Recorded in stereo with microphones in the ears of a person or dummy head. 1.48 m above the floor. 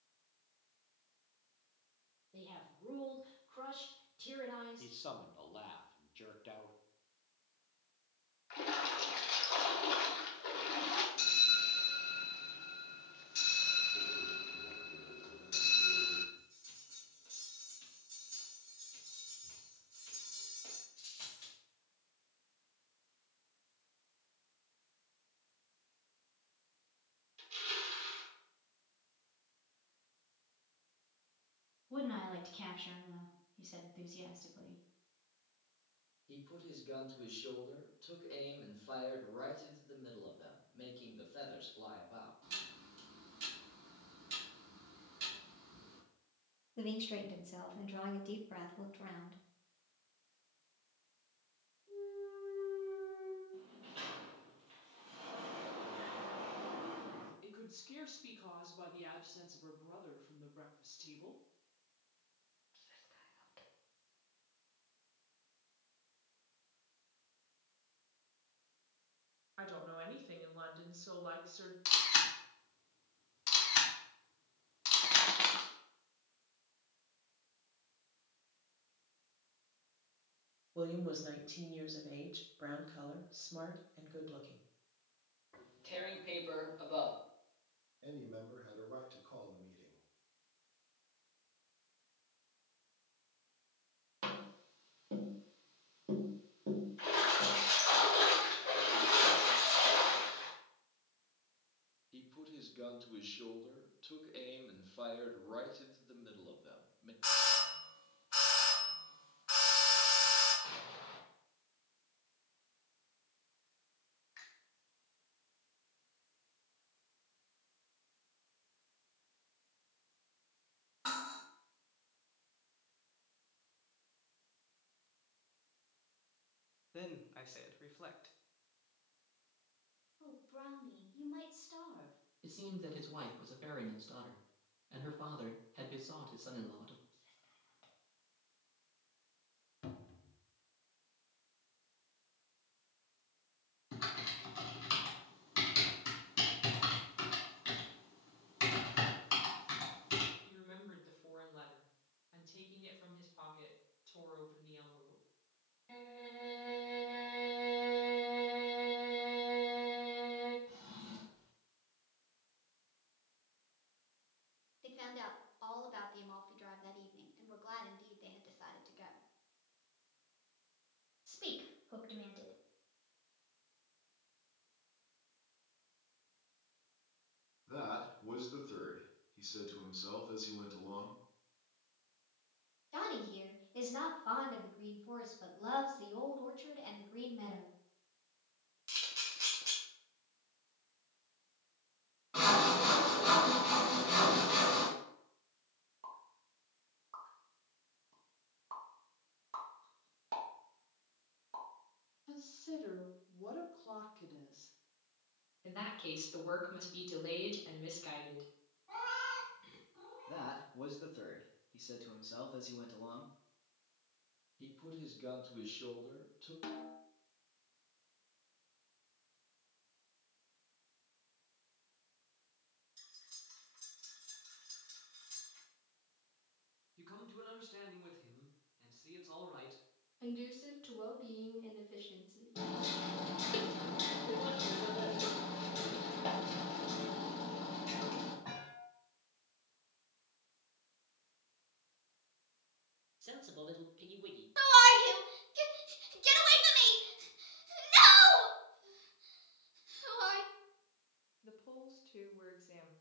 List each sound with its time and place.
2.3 s a man speaking: 15° right (ahead or behind), 1.0 m
4.8 s a man speaking: 35° left (ahead or behind), 0.6 m
8.5 s a splash: 55° left (ahead or behind), 0.7 m
11.2 s a bell: 50° left (ahead or behind), 0.6 m
16.4 s a bell: 60° right (ahead or behind), 1.1 m
21.0 s a dropped coin: 25° left (ahead or behind), 1.6 m
27.4 s crushing: 35° right (ahead or behind), 0.8 m
31.9 s a woman speaking: 5° left (ahead or behind), 1.8 m
36.3 s a man speaking: 70° left (ahead or behind), 1.4 m
42.4 s ticking: 70° right (ahead or behind), 0.8 m
46.8 s a woman speaking: 35° left (ahead or behind), 0.7 m
51.9 s a clunk: 20° left (ahead or behind), 1.4 m
53.5 s a sliding door: 30° right (ahead or behind), 0.6 m
57.4 s a woman speaking: 70° left (ahead or behind), 0.7 m
62.7 s whispering: 10° left (ahead or behind), 1.1 m
69.6 s a woman speaking: 70° right (ahead or behind), 0.6 m
71.8 s a camera shutter: 70° left (ahead or behind), 0.7 m
75.0 s a pop: 10° left (ahead or behind), 0.5 m
80.8 s a woman speaking: 15° right (ahead or behind), 1.0 m
85.5 s tearing paper: 5° left (ahead or behind), 1.6 m
88.0 s a man speaking: 70° right (ahead or behind), 1.0 m
94.2 s tapping: 45° right (ahead or behind), 0.9 m
97.0 s a splash: 40° left (ahead or behind), 1.8 m
102.1 s a man speaking: centre (ahead or behind), 0.7 m
107.2 s a doorbell: 70° left (ahead or behind), 1.2 m
110.6 s an explosion: 30° left (ahead or behind), 1.0 m
114.4 s a finger snap: 65° left (ahead or behind), 1.6 m
121.0 s cutlery clinking: centre (ahead or behind), 1.7 m
126.9 s a man speaking: 10° left (ahead or behind), 0.5 m
130.2 s a woman speaking: 55° left (ahead or behind), 1.2 m
132.4 s a man speaking: 40° right (ahead or behind), 0.9 m
137.1 s whispering: 25° left (ahead or behind), 1.5 m
139.8 s a cupboard door: 60° left (ahead or behind), 0.6 m
143.9 s typing on a keyboard: 65° left (ahead or behind), 1.8 m
150.4 s a woman speaking: 70° left (ahead or behind), 1.2 m
155.9 s a violin: centre (ahead or behind), 1.2 m
160.7 s a drawer: 15° right (ahead or behind), 0.8 m
164.8 s a woman speaking: 55° left (ahead or behind), 0.9 m
171.3 s a woman speaking: 10° right (ahead or behind), 1.3 m
177.7 s a man speaking: 75° left (ahead or behind), 1.5 m
182.9 s a woman speaking: 65° left (ahead or behind), 1.6 m
188.9 s a camera shutter: 15° right (ahead or behind), 0.7 m
192.3 s sawing: 5° left (ahead or behind), 1.8 m
196.0 s a pop: 65° right (ahead or behind), 0.6 m
202.3 s a woman speaking: 70° left (ahead or behind), 0.9 m
205.6 s a woman speaking: 70° left (ahead or behind), 1.4 m
208.9 s a cat meowing: 5° left (ahead or behind), 2.0 m
210.3 s a man speaking: 70° left (ahead or behind), 0.6 m
214.6 s a man speaking: 5° left (ahead or behind), 1.7 m
216.6 s a snare drum: 50° left (ahead or behind), 0.5 m
223.0 s cutlery clinking: 30° right (ahead or behind), 0.8 m
227.0 s a man speaking: 75° right (ahead or behind), 1.3 m
230.2 s a woman speaking: 10° left (ahead or behind), 1.7 m
232.6 s hammering: 35° left (ahead or behind), 0.8 m
238.4 s a thud: 15° right (ahead or behind), 1.5 m
243.2 s a man speaking: 40° right (ahead or behind), 0.7 m
244.6 s a shout: 50° right (ahead or behind), 0.5 m
251.4 s a woman speaking: 50° left (ahead or behind), 0.7 m